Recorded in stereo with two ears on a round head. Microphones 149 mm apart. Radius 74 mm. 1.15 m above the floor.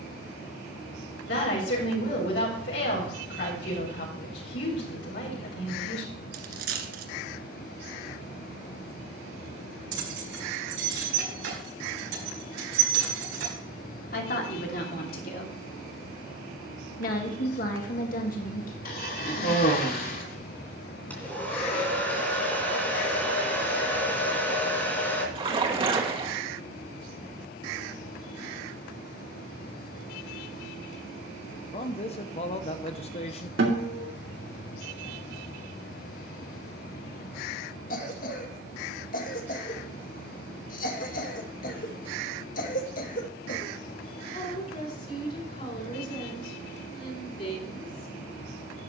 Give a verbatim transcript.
"That I certainly will, without fail," cried Fyodor Pavlovitch, hugely delighted at the invitation. "I thought you would not want to go. Now you can fly from the dungeon." Oh. From this it followed that legislation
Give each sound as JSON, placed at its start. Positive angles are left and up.
{"t": 1.3, "sound": "a woman speaking", "side_deg": 80, "distance_m": 5.0}
{"t": 6.3, "sound": "a dropped coin", "side_deg": -60, "distance_m": 1.9}
{"t": 9.9, "sound": "keys jangling", "side_deg": -80, "distance_m": 5.0}
{"t": 14.1, "sound": "a woman speaking", "side_deg": 60, "distance_m": 2.5}
{"t": 17.0, "sound": "a woman speaking", "side_deg": 55, "distance_m": 1.8}
{"t": 18.9, "sound": "a cough", "side_deg": 55, "distance_m": 2.5}
{"t": 21.1, "sound": "a hair dryer", "side_deg": 10, "distance_m": 3.0}
{"t": 25.4, "sound": "a splash", "side_deg": -30, "distance_m": 1.8}
{"t": 31.7, "sound": "a man speaking", "side_deg": 40, "distance_m": 0.6}
{"t": 33.6, "sound": "a guitar", "side_deg": -85, "distance_m": 2.5}
{"t": 37.9, "sound": "a cough", "side_deg": 55, "distance_m": 1.7}
{"t": 44.3, "sound": "a woman speaking", "side_deg": 45, "distance_m": 3.0}